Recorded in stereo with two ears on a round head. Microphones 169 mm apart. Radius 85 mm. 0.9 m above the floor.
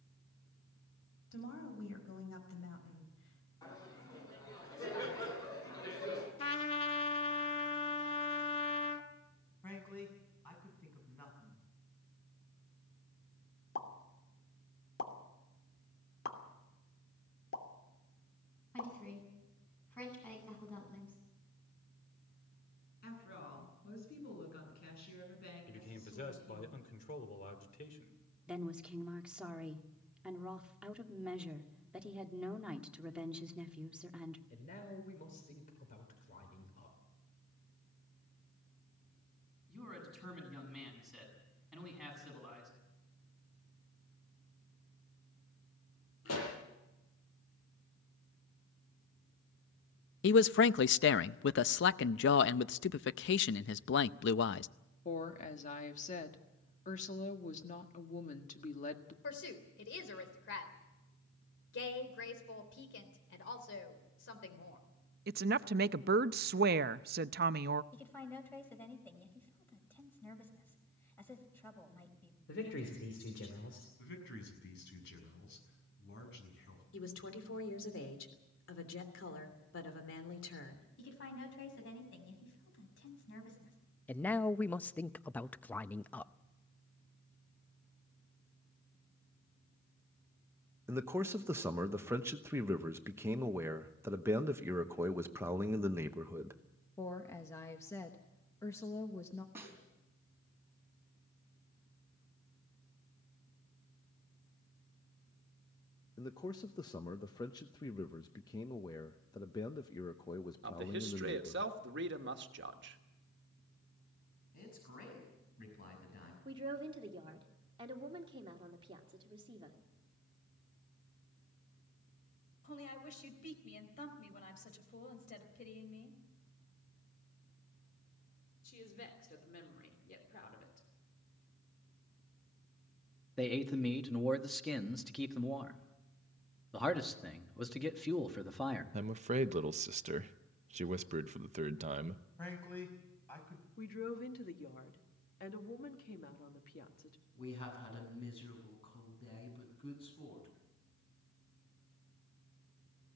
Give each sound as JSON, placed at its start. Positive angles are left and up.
{"t": 1.3, "sound": "a woman speaking", "side_deg": 70, "distance_m": 5.5}
{"t": 3.6, "sound": "laughter", "side_deg": 20, "distance_m": 8.5}
{"t": 6.4, "sound": "a trumpet", "side_deg": 30, "distance_m": 1.6}
{"t": 9.6, "sound": "a man speaking", "side_deg": 10, "distance_m": 8.5}
{"t": 13.8, "sound": "a pop", "side_deg": 80, "distance_m": 2.5}
{"t": 18.7, "sound": "a woman speaking", "side_deg": 10, "distance_m": 9.0}
{"t": 23.0, "sound": "a woman speaking", "side_deg": 55, "distance_m": 9.5}
{"t": 25.7, "sound": "a man speaking", "side_deg": 40, "distance_m": 3.0}
{"t": 28.5, "sound": "a woman speaking", "side_deg": -5, "distance_m": 1.6}
{"t": 34.5, "sound": "a man speaking", "side_deg": 45, "distance_m": 4.0}
{"t": 39.7, "sound": "a man speaking", "side_deg": 0, "distance_m": 8.0}
{"t": 46.2, "sound": "a pop", "side_deg": 85, "distance_m": 7.0}
{"t": 50.2, "sound": "a man speaking", "side_deg": 65, "distance_m": 0.6}
{"t": 55.0, "sound": "a woman speaking", "side_deg": 40, "distance_m": 1.6}
{"t": 59.2, "sound": "a woman speaking", "side_deg": 65, "distance_m": 3.5}
{"t": 65.3, "sound": "a woman speaking", "side_deg": -50, "distance_m": 0.6}
{"t": 67.9, "sound": "a woman speaking", "side_deg": 10, "distance_m": 4.0}
{"t": 72.5, "sound": "a man speaking", "side_deg": 70, "distance_m": 3.5}
{"t": 74.0, "sound": "a man speaking", "side_deg": 65, "distance_m": 6.0}
{"t": 76.9, "sound": "a woman speaking", "side_deg": 75, "distance_m": 3.0}
{"t": 81.0, "sound": "a woman speaking", "side_deg": 70, "distance_m": 5.5}
{"t": 84.1, "sound": "a man speaking", "side_deg": 10, "distance_m": 0.5}
{"t": 90.9, "sound": "a man speaking", "side_deg": -15, "distance_m": 1.0}
{"t": 97.0, "sound": "a woman speaking", "side_deg": 15, "distance_m": 1.1}
{"t": 99.5, "sound": "a snare drum", "side_deg": -15, "distance_m": 3.5}
{"t": 106.2, "sound": "a man speaking", "side_deg": 20, "distance_m": 0.7}
{"t": 110.6, "sound": "a man speaking", "side_deg": -65, "distance_m": 1.4}
{"t": 114.5, "sound": "a man speaking", "side_deg": 50, "distance_m": 6.0}
{"t": 116.5, "sound": "a woman speaking", "side_deg": -30, "distance_m": 2.5}
{"t": 122.6, "sound": "a woman speaking", "side_deg": 40, "distance_m": 3.5}
{"t": 128.6, "sound": "a woman speaking", "side_deg": 45, "distance_m": 3.0}
{"t": 133.4, "sound": "a man speaking", "side_deg": 0, "distance_m": 1.4}
{"t": 138.9, "sound": "a man speaking", "side_deg": -35, "distance_m": 0.7}
{"t": 142.4, "sound": "a man speaking", "side_deg": 10, "distance_m": 6.5}
{"t": 143.8, "sound": "a woman speaking", "side_deg": 50, "distance_m": 1.9}
{"t": 147.3, "sound": "a man speaking", "side_deg": 30, "distance_m": 8.0}